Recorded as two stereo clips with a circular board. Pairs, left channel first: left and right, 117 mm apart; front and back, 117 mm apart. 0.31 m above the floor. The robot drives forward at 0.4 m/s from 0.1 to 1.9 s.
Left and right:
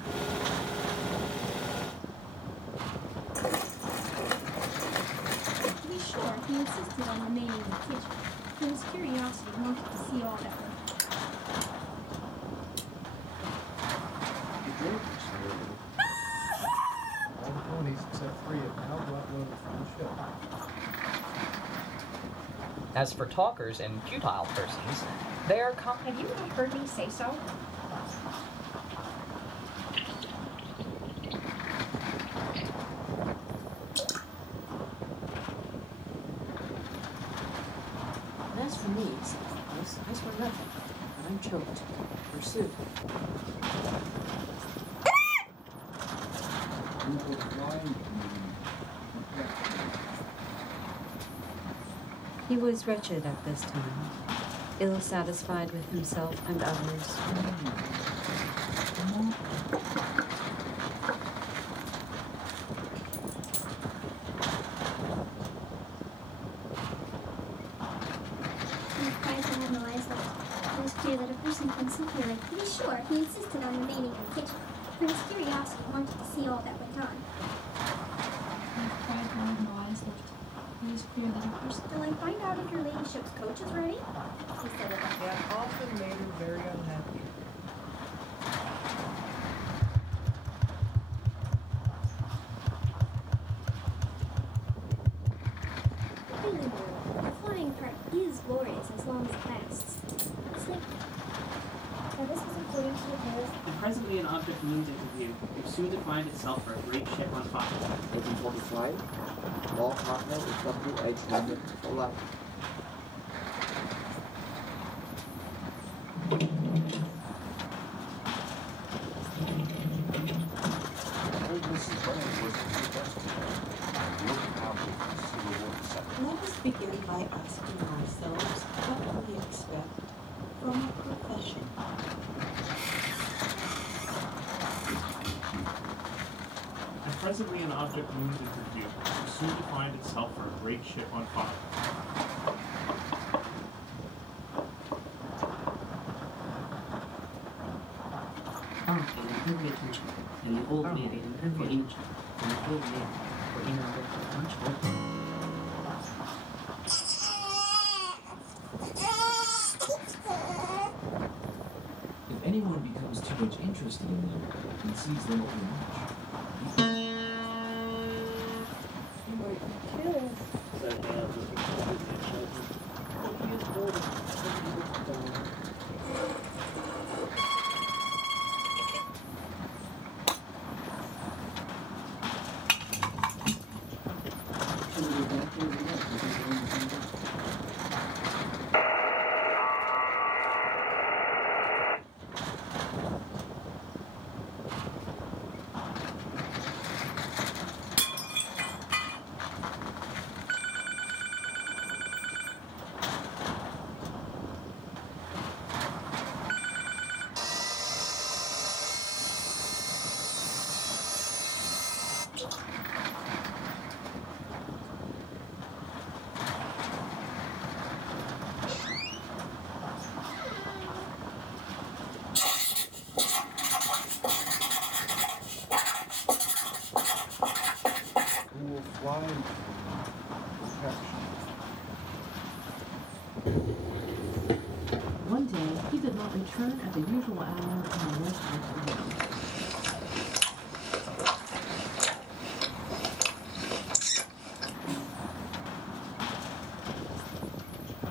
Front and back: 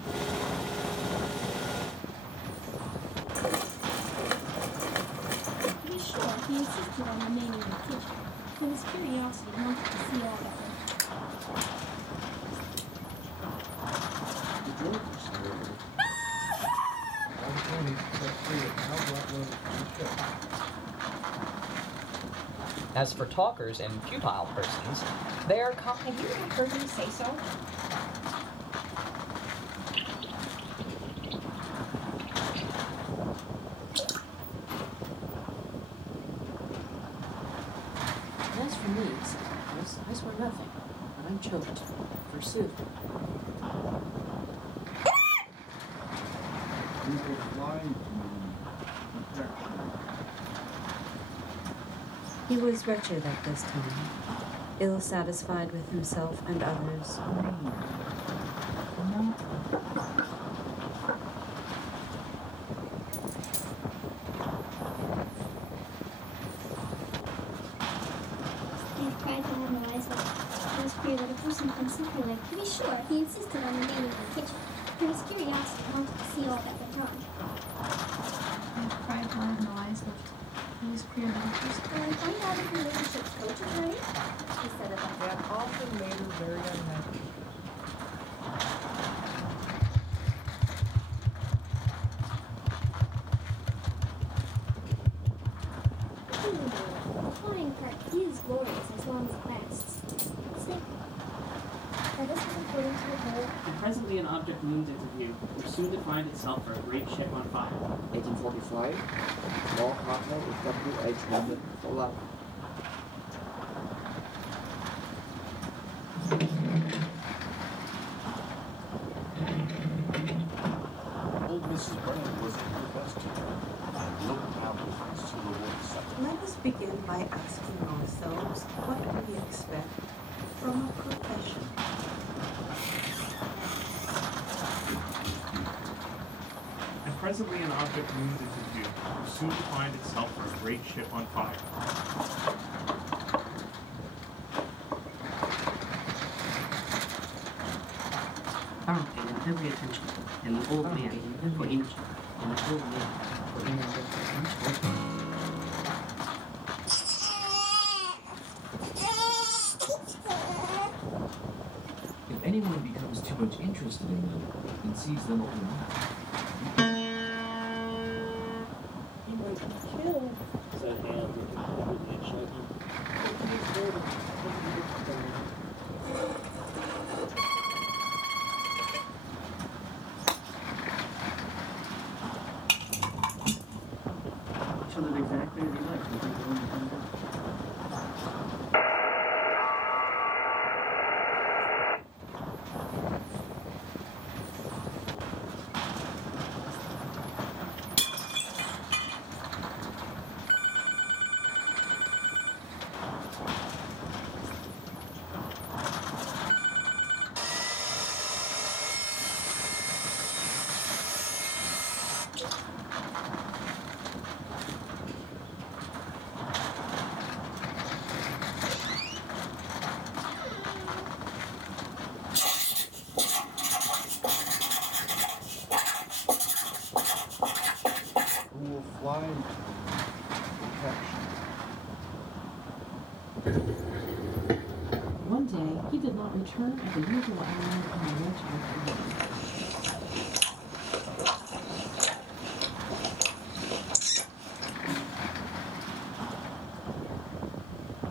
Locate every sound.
3.4 s a rattle: 130° left, 0.8 m
5.8 s a woman speaking: 160° right, 2.5 m
10.9 s crushing: 125° left, 2 m
14.7 s a man speaking: 170° right, 3.5 m
16.0 s laughter: 70° right, 1.0 m
17.4 s a man speaking: 65° left, 1.2 m
22.9 s a man speaking: 40° right, 0.8 m
26.0 s a woman speaking: 170° left, 3 m
29.9 s keys jangling: 175° right, 4.5 m
34.0 s dripping: 150° left, 1.3 m
38.5 s a woman speaking: 145° left, 2 m
45.0 s a baby crying: 175° left, 0.8 m
47.0 s a man speaking: 95° left, 2.5 m
52.5 s a woman speaking: 160° right, 0.9 m
57.3 s a woman speaking: 105° left, 2.5 m
59.7 s knocking: 165° right, 2.5 m
63.1 s a dropped coin: 125° left, 2.5 m
69.0 s a woman speaking: straight behind, 3.5 m
72.5 s a woman speaking: 160° left, 4.5 m
78.8 s a woman speaking: 115° left, 2.5 m
81.9 s a woman speaking: 160° left, 1.3 m
85.2 s a woman speaking: 20° right, 0.9 m
89.8 s tapping: 30° right, 0.5 m
96.3 s a woman speaking: 175° left, 4.5 m
99.8 s a dropped coin: 135° left, 3.5 m
102.2 s a woman speaking: 120° left, 3 m
103.7 s a man speaking: 145° left, 2.5 m
108.1 s a man speaking: 145° left, 3.5 m
111.3 s a whoosh: 175° left, 1.2 m
116.2 s a drawer: 100° left, 1.0 m
121.5 s a man speaking: 165° left, 5.5 m
126.2 s a woman speaking: 115° left, 3 m
132.7 s a cupboard door: 175° left, 1.5 m
137.1 s a man speaking: 120° left, 1.9 m
142.2 s knocking: 85° left, 1.6 m
148.9 s a man speaking: 100° left, 2.5 m
150.8 s a man speaking: 170° left, 1.6 m
154.8 s a guitar: 115° right, 1.1 m
156.9 s a baby crying: 160° left, 4 m
162.3 s a man speaking: 105° left, 2.5 m
166.8 s a piano: 75° left, 1.3 m
169.3 s a man speaking: 165° left, 4 m
175.8 s crushing: 135° left, 3.5 m
177.4 s a violin: 105° left, 1.5 m
180.3 s breaking glass: 115° left, 2 m
182.7 s a rattle: 170° right, 1.8 m
184.9 s a man speaking: 100° left, 3 m
188.7 s a buzzer: 50° left, 0.6 m
198.0 s dishes clattering: 165° right, 1.7 m
200.5 s a phone ringing: straight behind, 1.4 m
207.4 s sawing: 115° right, 0.5 m
212.4 s dripping: 160° left, 5 m
218.7 s a squeak: 170° left, 4 m
222.3 s writing: 175° left, 2 m
228.5 s a man speaking: 100° left, 0.9 m
233.5 s running footsteps: 110° left, 1.1 m; by 235.1 s 130° left, 2.5 m
235.2 s a woman speaking: 165° right, 2 m
238.9 s chewing: 175° left, 1.7 m
244.9 s a snare drum: straight behind, 3 m